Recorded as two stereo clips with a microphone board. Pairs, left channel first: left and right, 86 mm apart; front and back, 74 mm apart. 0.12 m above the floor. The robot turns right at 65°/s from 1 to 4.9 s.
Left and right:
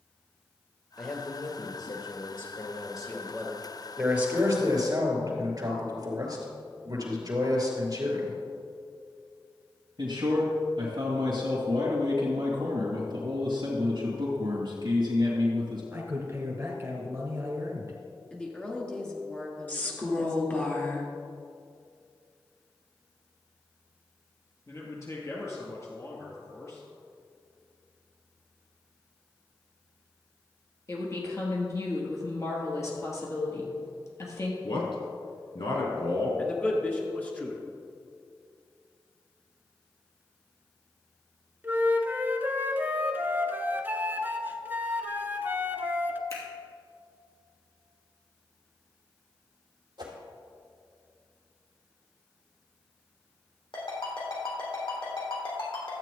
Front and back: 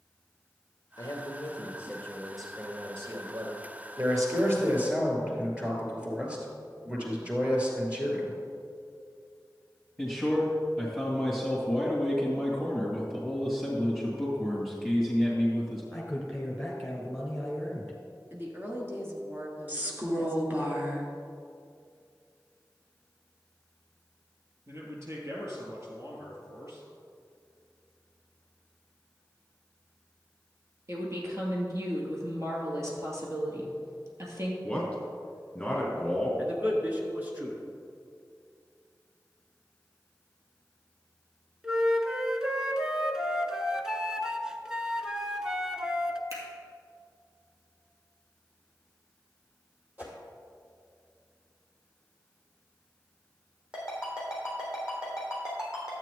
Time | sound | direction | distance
1.0 | a man speaking | straight ahead | 2 m
4.0 | a man speaking | 170° right | 2.5 m
10.0 | a man speaking | 95° right | 2.5 m
15.9 | a man speaking | 95° right | 1.7 m
18.3 | a woman speaking | 155° left | 1.6 m
19.7 | a woman speaking | 140° left | 1.8 m
24.7 | a man speaking | 140° left | 2 m
30.9 | a woman speaking | 140° left | 2 m
34.6 | a man speaking | 80° left | 3.5 m
36.4 | a man speaking | 140° left | 1.9 m
41.6 | a flute | 110° right | 0.7 m
46.3 | a finger snap | 140° left | 2.5 m
50.0 | a whoosh | 115° right | 2 m
53.7 | a ringtone | 100° left | 3.5 m